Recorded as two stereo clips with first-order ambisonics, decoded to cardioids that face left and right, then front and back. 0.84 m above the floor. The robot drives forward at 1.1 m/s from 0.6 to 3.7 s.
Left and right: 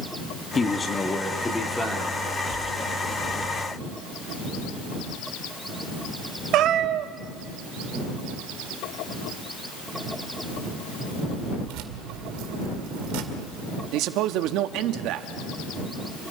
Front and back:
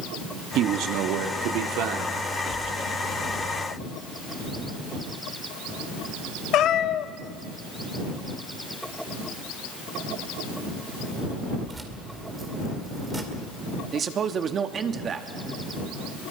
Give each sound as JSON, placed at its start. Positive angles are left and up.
{"t": 0.6, "sound": "a man speaking", "azimuth_deg": 160, "distance_m": 1.3}
{"t": 6.5, "sound": "a cat meowing", "azimuth_deg": -45, "distance_m": 0.7}
{"t": 11.7, "sound": "keys jangling", "azimuth_deg": -100, "distance_m": 1.9}
{"t": 13.9, "sound": "a man speaking", "azimuth_deg": -120, "distance_m": 1.1}